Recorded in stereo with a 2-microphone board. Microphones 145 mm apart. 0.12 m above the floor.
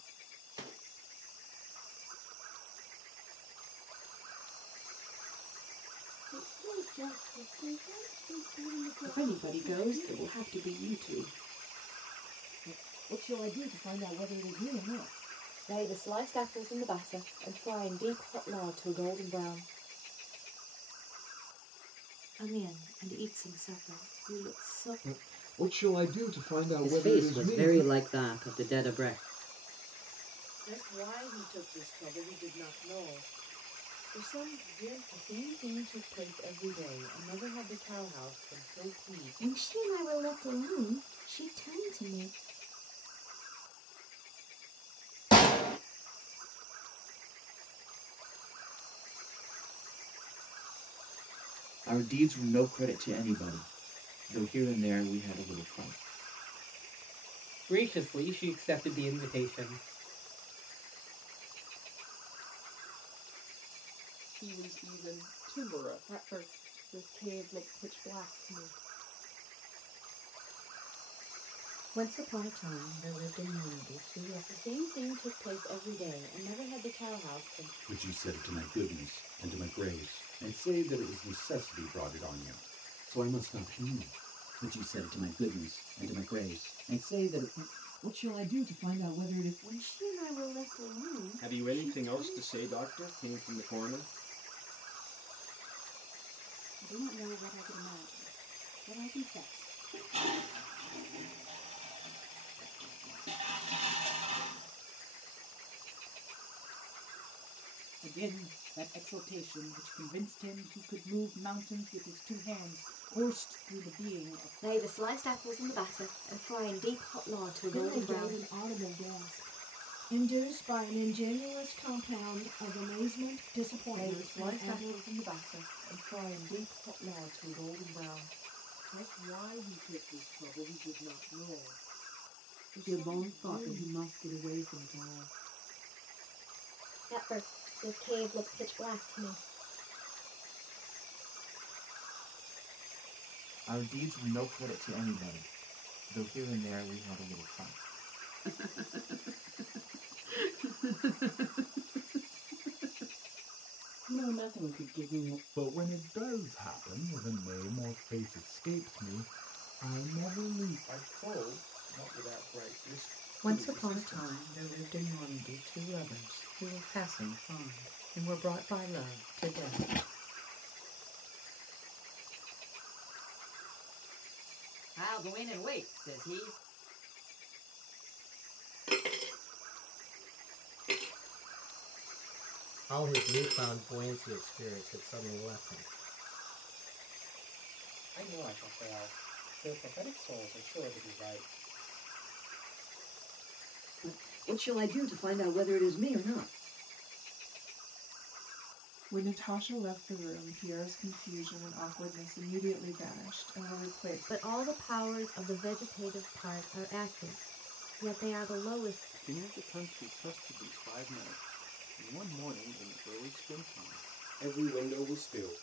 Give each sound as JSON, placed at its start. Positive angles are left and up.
{"t": 0.5, "sound": "a gunshot", "side_deg": -25, "distance_m": 1.4}
{"t": 6.3, "sound": "a woman speaking", "side_deg": 20, "distance_m": 3.5}
{"t": 9.1, "sound": "a woman speaking", "side_deg": -35, "distance_m": 1.7}
{"t": 12.7, "sound": "a man speaking", "side_deg": 25, "distance_m": 4.0}
{"t": 15.7, "sound": "a woman speaking", "side_deg": 10, "distance_m": 3.5}
{"t": 22.4, "sound": "a woman speaking", "side_deg": 10, "distance_m": 1.3}
{"t": 25.0, "sound": "a man speaking", "side_deg": -40, "distance_m": 1.7}
{"t": 26.8, "sound": "a man speaking", "side_deg": 0, "distance_m": 1.9}
{"t": 30.7, "sound": "a woman speaking", "side_deg": 5, "distance_m": 2.5}
{"t": 35.1, "sound": "a woman speaking", "side_deg": -30, "distance_m": 1.7}
{"t": 39.4, "sound": "a woman speaking", "side_deg": -25, "distance_m": 1.2}
{"t": 45.3, "sound": "a gunshot", "side_deg": 30, "distance_m": 1.8}
{"t": 51.9, "sound": "a man speaking", "side_deg": 5, "distance_m": 2.0}
{"t": 57.7, "sound": "a man speaking", "side_deg": -15, "distance_m": 2.0}
{"t": 64.4, "sound": "a woman speaking", "side_deg": 25, "distance_m": 4.0}
{"t": 66.1, "sound": "a woman speaking", "side_deg": 10, "distance_m": 3.5}
{"t": 72.0, "sound": "a woman speaking", "side_deg": 15, "distance_m": 1.9}
{"t": 74.5, "sound": "a woman speaking", "side_deg": 10, "distance_m": 3.0}
{"t": 77.9, "sound": "a man speaking", "side_deg": -15, "distance_m": 1.9}
{"t": 84.6, "sound": "a man speaking", "side_deg": -20, "distance_m": 1.5}
{"t": 87.6, "sound": "a man speaking", "side_deg": -50, "distance_m": 1.7}
{"t": 89.6, "sound": "a woman speaking", "side_deg": 10, "distance_m": 1.2}
{"t": 91.4, "sound": "a man speaking", "side_deg": 25, "distance_m": 2.0}
{"t": 96.8, "sound": "a woman speaking", "side_deg": 25, "distance_m": 2.5}
{"t": 99.9, "sound": "dishes clattering", "side_deg": -45, "distance_m": 1.3}
{"t": 108.0, "sound": "a man speaking", "side_deg": 25, "distance_m": 2.5}
{"t": 114.6, "sound": "a woman speaking", "side_deg": 25, "distance_m": 1.7}
{"t": 117.7, "sound": "a woman speaking", "side_deg": -45, "distance_m": 1.6}
{"t": 123.9, "sound": "a woman speaking", "side_deg": -20, "distance_m": 1.4}
{"t": 128.9, "sound": "a woman speaking", "side_deg": 20, "distance_m": 3.5}
{"t": 132.9, "sound": "a woman speaking", "side_deg": -15, "distance_m": 1.2}
{"t": 137.1, "sound": "a woman speaking", "side_deg": 10, "distance_m": 3.5}
{"t": 143.7, "sound": "a man speaking", "side_deg": -20, "distance_m": 1.1}
{"t": 148.4, "sound": "laughter", "side_deg": -15, "distance_m": 1.1}
{"t": 154.1, "sound": "a woman speaking", "side_deg": 15, "distance_m": 3.0}
{"t": 155.6, "sound": "a man speaking", "side_deg": 5, "distance_m": 1.1}
{"t": 160.9, "sound": "a man speaking", "side_deg": -20, "distance_m": 1.8}
{"t": 163.4, "sound": "a woman speaking", "side_deg": 20, "distance_m": 1.5}
{"t": 169.4, "sound": "writing", "side_deg": 75, "distance_m": 0.8}
{"t": 175.0, "sound": "a man speaking", "side_deg": 25, "distance_m": 1.3}
{"t": 178.9, "sound": "cutlery clinking", "side_deg": 5, "distance_m": 1.8}
{"t": 182.9, "sound": "a man speaking", "side_deg": 15, "distance_m": 1.4}
{"t": 188.1, "sound": "a man speaking", "side_deg": 15, "distance_m": 2.5}
{"t": 194.0, "sound": "a man speaking", "side_deg": -5, "distance_m": 2.5}
{"t": 199.1, "sound": "a woman speaking", "side_deg": 20, "distance_m": 2.0}
{"t": 204.3, "sound": "a woman speaking", "side_deg": 10, "distance_m": 1.1}
{"t": 209.1, "sound": "a man speaking", "side_deg": 20, "distance_m": 3.5}
{"t": 214.4, "sound": "a man speaking", "side_deg": 15, "distance_m": 3.0}